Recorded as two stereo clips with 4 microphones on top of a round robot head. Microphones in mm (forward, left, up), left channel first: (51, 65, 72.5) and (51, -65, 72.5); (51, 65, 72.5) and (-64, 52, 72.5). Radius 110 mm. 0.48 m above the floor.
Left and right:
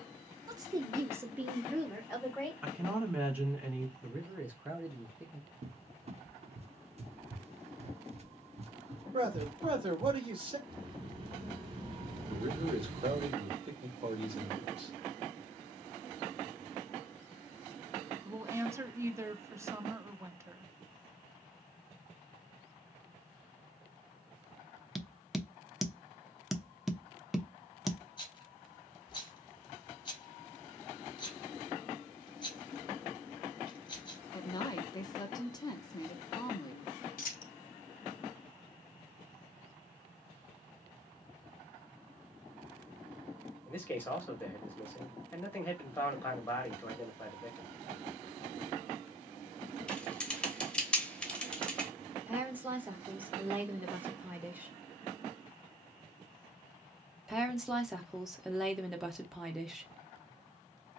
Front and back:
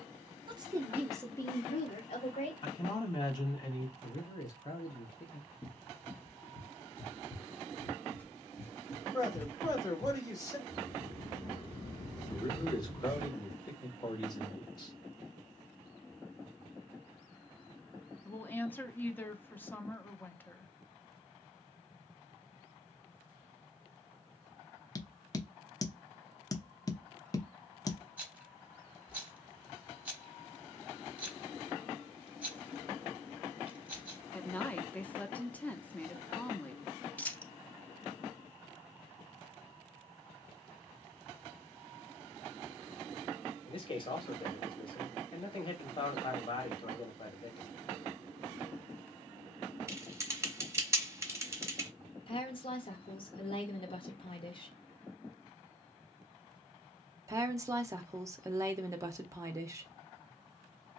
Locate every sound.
0.5 s a woman speaking: 140° right, 1.1 m; by 2.5 s 10° left, 1.8 m
2.6 s a woman speaking: 15° right, 1.4 m
4.0 s a man speaking: 15° right, 1.3 m
5.6 s a cupboard door: 65° right, 0.7 m
9.1 s a man speaking: 50° right, 1.6 m
10.7 s a sliding door: 45° right, 2.5 m
12.3 s a man speaking: 50° right, 1.6 m
18.2 s a woman speaking: 45° right, 0.7 m
24.9 s tapping: straight ahead, 0.8 m
28.2 s a rattle: 115° left, 1.2 m
34.3 s a woman speaking: 70° left, 0.9 m
37.2 s a dropped coin: 85° left, 0.8 m
43.7 s a man speaking: 20° left, 1.7 m
49.9 s typing on a keyboard: 160° left, 1.0 m
52.3 s a woman speaking: 15° right, 1.4 m
57.3 s a woman speaking: 175° right, 0.7 m